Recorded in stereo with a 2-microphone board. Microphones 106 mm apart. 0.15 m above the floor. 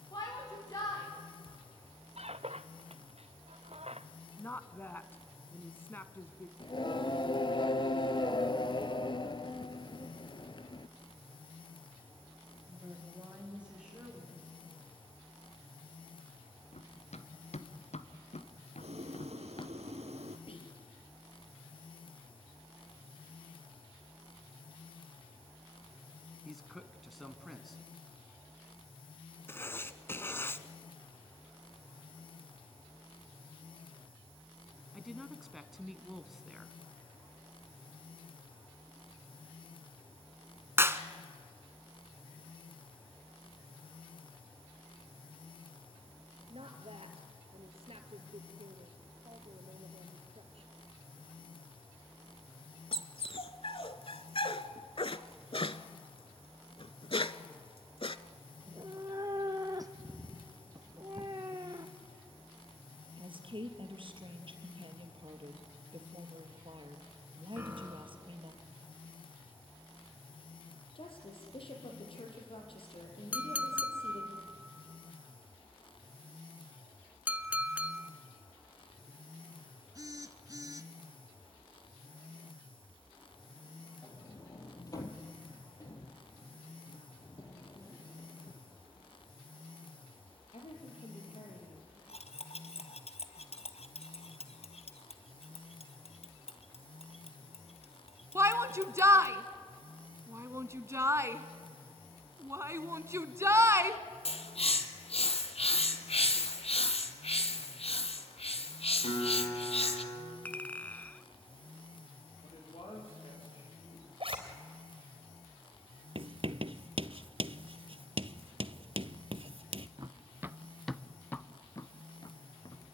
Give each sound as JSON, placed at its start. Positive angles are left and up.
{"t": 0.1, "sound": "a shout", "side_deg": 35, "distance_m": 9.0}
{"t": 1.5, "sound": "a squeak", "side_deg": -70, "distance_m": 1.1}
{"t": 4.4, "sound": "a woman speaking", "side_deg": 20, "distance_m": 1.0}
{"t": 6.6, "sound": "singing", "side_deg": 50, "distance_m": 0.9}
{"t": 12.7, "sound": "a woman speaking", "side_deg": -10, "distance_m": 9.0}
{"t": 16.7, "sound": "running footsteps", "side_deg": 80, "distance_m": 2.5}
{"t": 18.8, "sound": "boiling", "side_deg": -80, "distance_m": 1.5}
{"t": 20.5, "sound": "whispering", "side_deg": 60, "distance_m": 3.0}
{"t": 26.4, "sound": "a man speaking", "side_deg": 0, "distance_m": 1.5}
{"t": 29.5, "sound": "writing", "side_deg": 20, "distance_m": 1.1}
{"t": 34.9, "sound": "a woman speaking", "side_deg": 0, "distance_m": 1.1}
{"t": 40.8, "sound": "a clap", "side_deg": -20, "distance_m": 1.2}
{"t": 46.5, "sound": "a woman speaking", "side_deg": -60, "distance_m": 2.5}
{"t": 52.9, "sound": "a dog barking", "side_deg": 55, "distance_m": 0.8}
{"t": 58.6, "sound": "a cat meowing", "side_deg": -35, "distance_m": 1.5}
{"t": 63.2, "sound": "a woman speaking", "side_deg": -50, "distance_m": 3.0}
{"t": 67.6, "sound": "a piano", "side_deg": -20, "distance_m": 1.3}
{"t": 71.0, "sound": "a woman speaking", "side_deg": 55, "distance_m": 5.0}
{"t": 73.3, "sound": "a clink", "side_deg": -15, "distance_m": 0.8}
{"t": 80.0, "sound": "a phone buzzing", "side_deg": -35, "distance_m": 1.2}
{"t": 84.0, "sound": "a sliding door", "side_deg": 35, "distance_m": 2.5}
{"t": 90.5, "sound": "a woman speaking", "side_deg": 65, "distance_m": 4.0}
{"t": 92.1, "sound": "cutlery clinking", "side_deg": 70, "distance_m": 1.8}
{"t": 98.3, "sound": "a shout", "side_deg": -25, "distance_m": 1.1}
{"t": 104.2, "sound": "a bird", "side_deg": 70, "distance_m": 1.5}
{"t": 109.0, "sound": "a guitar", "side_deg": 60, "distance_m": 9.0}
{"t": 110.5, "sound": "a clink", "side_deg": 15, "distance_m": 0.8}
{"t": 112.4, "sound": "a man speaking", "side_deg": 60, "distance_m": 9.5}
{"t": 114.2, "sound": "a zipper", "side_deg": -55, "distance_m": 3.0}
{"t": 116.2, "sound": "writing", "side_deg": -60, "distance_m": 0.5}
{"t": 120.0, "sound": "running footsteps", "side_deg": -40, "distance_m": 0.9}